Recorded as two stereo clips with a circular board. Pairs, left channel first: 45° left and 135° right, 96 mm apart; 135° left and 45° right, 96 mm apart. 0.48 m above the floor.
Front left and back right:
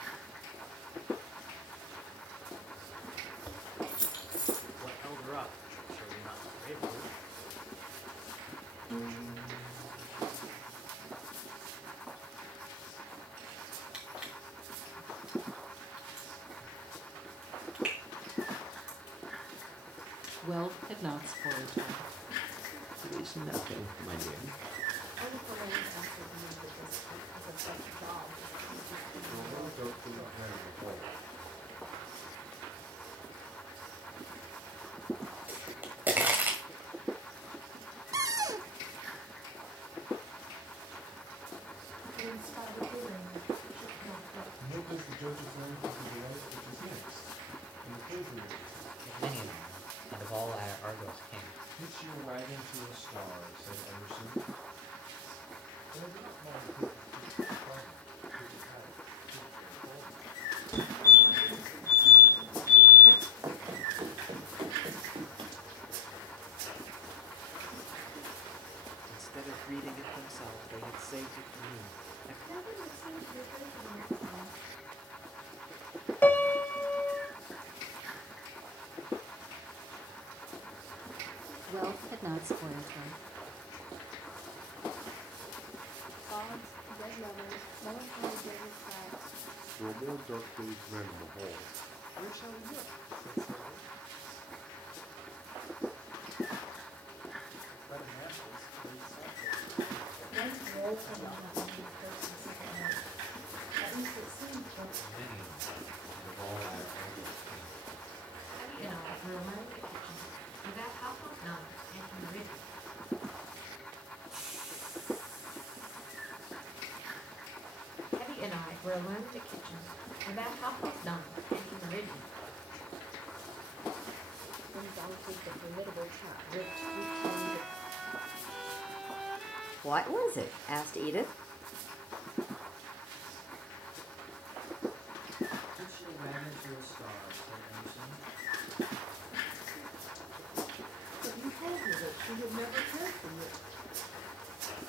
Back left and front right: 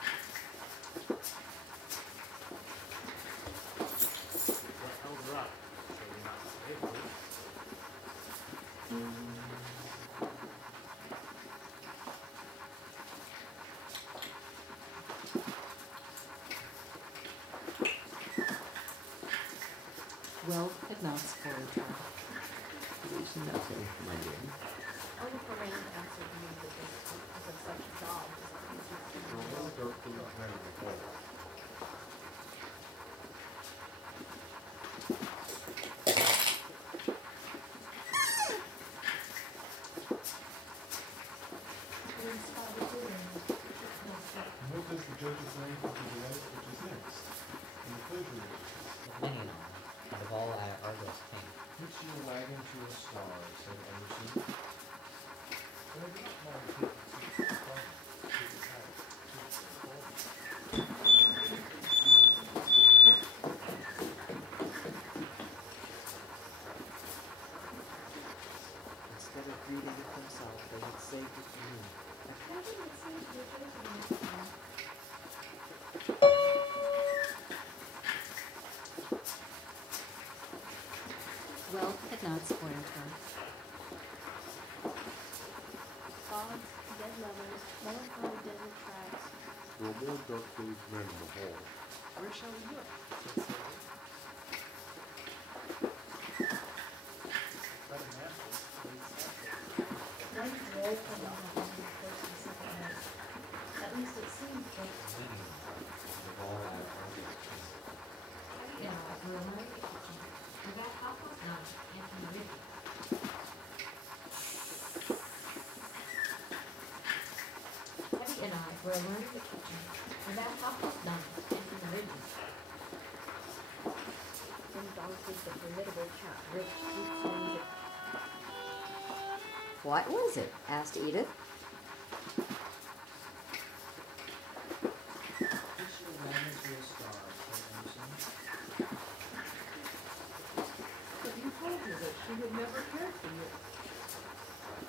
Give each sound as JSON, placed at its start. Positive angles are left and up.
{"t": 3.5, "sound": "keys jangling", "azimuth_deg": 85, "distance_m": 1.8}
{"t": 4.8, "sound": "a man speaking", "azimuth_deg": 140, "distance_m": 1.5}
{"t": 8.9, "sound": "a guitar", "azimuth_deg": -45, "distance_m": 4.5}
{"t": 13.9, "sound": "crushing", "azimuth_deg": -55, "distance_m": 5.0}
{"t": 20.4, "sound": "a woman speaking", "azimuth_deg": -65, "distance_m": 1.2}
{"t": 23.0, "sound": "a man speaking", "azimuth_deg": -55, "distance_m": 0.8}
{"t": 25.2, "sound": "a woman speaking", "azimuth_deg": -120, "distance_m": 2.0}
{"t": 29.3, "sound": "a man speaking", "azimuth_deg": -150, "distance_m": 2.5}
{"t": 35.5, "sound": "a pop", "azimuth_deg": -65, "distance_m": 1.8}
{"t": 38.1, "sound": "a cupboard door", "azimuth_deg": -95, "distance_m": 0.5}
{"t": 42.2, "sound": "a woman speaking", "azimuth_deg": 150, "distance_m": 4.0}
{"t": 44.6, "sound": "a man speaking", "azimuth_deg": -120, "distance_m": 2.5}
{"t": 49.0, "sound": "a man speaking", "azimuth_deg": 120, "distance_m": 1.8}
{"t": 51.8, "sound": "a man speaking", "azimuth_deg": 130, "distance_m": 2.5}
{"t": 55.9, "sound": "a man speaking", "azimuth_deg": -150, "distance_m": 3.0}
{"t": 60.7, "sound": "a fire alarm", "azimuth_deg": 90, "distance_m": 2.5}
{"t": 63.4, "sound": "running footsteps", "azimuth_deg": 170, "distance_m": 1.5}
{"t": 69.1, "sound": "a man speaking", "azimuth_deg": 130, "distance_m": 1.1}
{"t": 72.5, "sound": "a woman speaking", "azimuth_deg": -80, "distance_m": 5.0}
{"t": 76.2, "sound": "a piano", "azimuth_deg": 115, "distance_m": 0.6}
{"t": 81.7, "sound": "a woman speaking", "azimuth_deg": -145, "distance_m": 1.0}
{"t": 86.3, "sound": "a woman speaking", "azimuth_deg": 55, "distance_m": 1.3}
{"t": 89.8, "sound": "a man speaking", "azimuth_deg": 155, "distance_m": 0.7}
{"t": 92.2, "sound": "a man speaking", "azimuth_deg": 50, "distance_m": 1.2}
{"t": 97.9, "sound": "a man speaking", "azimuth_deg": 5, "distance_m": 3.0}
{"t": 100.3, "sound": "a woman speaking", "azimuth_deg": -125, "distance_m": 2.0}
{"t": 105.0, "sound": "a man speaking", "azimuth_deg": 120, "distance_m": 4.0}
{"t": 108.5, "sound": "a woman speaking", "azimuth_deg": 125, "distance_m": 5.5}
{"t": 114.3, "sound": "a hiss", "azimuth_deg": -50, "distance_m": 3.5}
{"t": 118.1, "sound": "a woman speaking", "azimuth_deg": 120, "distance_m": 2.5}
{"t": 124.7, "sound": "a woman speaking", "azimuth_deg": -105, "distance_m": 1.5}
{"t": 126.6, "sound": "a violin", "azimuth_deg": -45, "distance_m": 1.3}
{"t": 129.8, "sound": "a woman speaking", "azimuth_deg": 110, "distance_m": 0.9}
{"t": 135.8, "sound": "a man speaking", "azimuth_deg": -75, "distance_m": 6.0}
{"t": 141.2, "sound": "a woman speaking", "azimuth_deg": -95, "distance_m": 1.4}